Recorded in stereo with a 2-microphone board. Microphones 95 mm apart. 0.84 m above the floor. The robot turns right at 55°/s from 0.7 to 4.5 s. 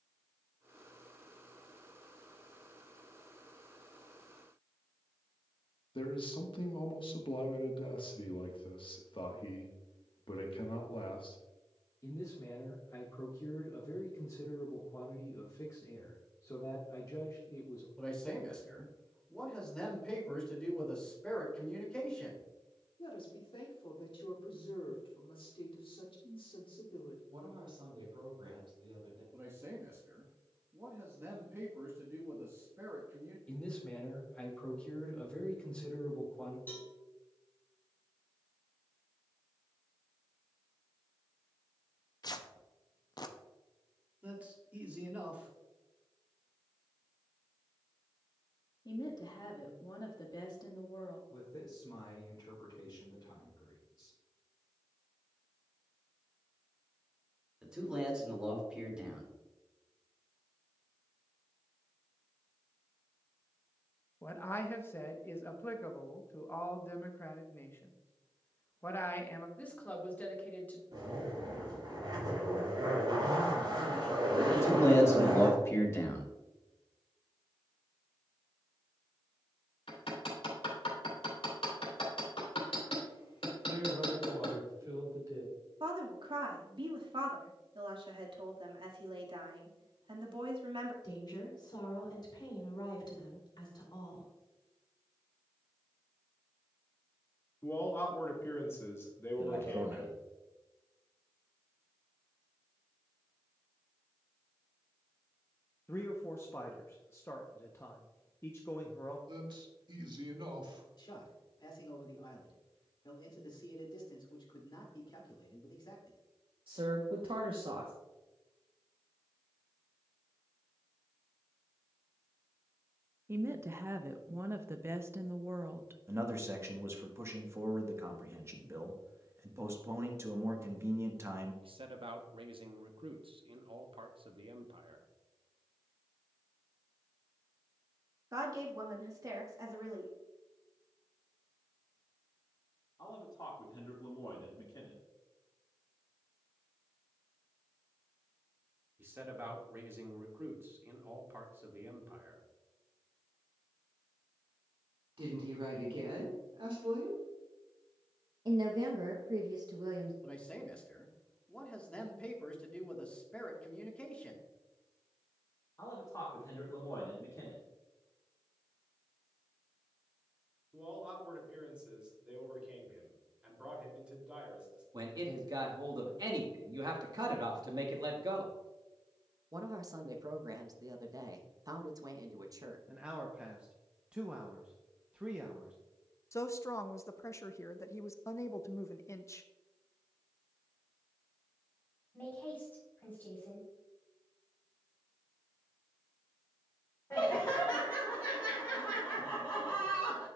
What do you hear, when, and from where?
6.0 s a man speaking: 65° left (ahead or behind), 1.3 m
12.0 s a man speaking: 35° left (ahead or behind), 1.2 m
18.0 s a man speaking: 10° left (ahead or behind), 3 m
23.0 s a woman speaking: 65° left (ahead or behind), 2.5 m
27.3 s a woman speaking: 55° right (ahead or behind), 3.5 m
29.3 s a man speaking: 25° right (ahead or behind), 1.2 m
33.5 s a man speaking: 10° left (ahead or behind), 2 m
36.7 s a cowbell: 20° left (ahead or behind), 2 m
42.2 s tearing paper: 45° left (ahead or behind), 0.5 m
44.2 s a man speaking: 15° right (ahead or behind), 2 m
48.9 s a woman speaking: 45° left (ahead or behind), 1.6 m
51.3 s a man speaking: 50° left (ahead or behind), 3 m
57.6 s a man speaking: 10° right (ahead or behind), 2.5 m
64.2 s a man speaking: 25° left (ahead or behind), 0.8 m
69.6 s a woman speaking: 20° left (ahead or behind), 1.9 m
70.9 s a zipper: 50° right (ahead or behind), 3.5 m
74.5 s a man speaking: 30° left (ahead or behind), 1.5 m
79.9 s hammering: 75° left (ahead or behind), 3 m
83.6 s a man speaking: 35° right (ahead or behind), 4 m
85.8 s a woman speaking: 60° right (ahead or behind), 1.7 m
91.0 s a woman speaking: 50° left (ahead or behind), 2.5 m
97.6 s a man speaking: 25° left (ahead or behind), 1.8 m
99.4 s a man speaking: 25° right (ahead or behind), 0.7 m
105.9 s a man speaking: 30° left (ahead or behind), 0.7 m
109.3 s a man speaking: 55° right (ahead or behind), 1.7 m
111.0 s a man speaking: 50° left (ahead or behind), 2.5 m
116.7 s a woman speaking: 65° right (ahead or behind), 0.9 m
123.3 s a woman speaking: 25° right (ahead or behind), 0.6 m
126.1 s a man speaking: 30° right (ahead or behind), 1.2 m
131.6 s a man speaking: 70° right (ahead or behind), 0.9 m
138.3 s a woman speaking: 40° right (ahead or behind), 1.5 m
143.0 s a man speaking: 45° left (ahead or behind), 1.7 m
149.0 s a man speaking: 25° right (ahead or behind), 1.5 m
155.2 s a woman speaking: 65° right (ahead or behind), 2 m
158.4 s a woman speaking: 45° right (ahead or behind), 0.8 m
160.2 s a man speaking: 15° left (ahead or behind), 1.2 m
165.8 s a man speaking: 35° left (ahead or behind), 3 m
170.7 s a man speaking: 10° right (ahead or behind), 3 m
174.9 s a man speaking: 45° right (ahead or behind), 1.4 m
179.5 s a woman speaking: 40° right (ahead or behind), 0.8 m
182.9 s a man speaking: 10° right (ahead or behind), 0.7 m
186.3 s a woman speaking: 30° left (ahead or behind), 0.5 m
192.1 s a woman speaking: 20° left (ahead or behind), 4 m
197.1 s laughter: 30° left (ahead or behind), 1.6 m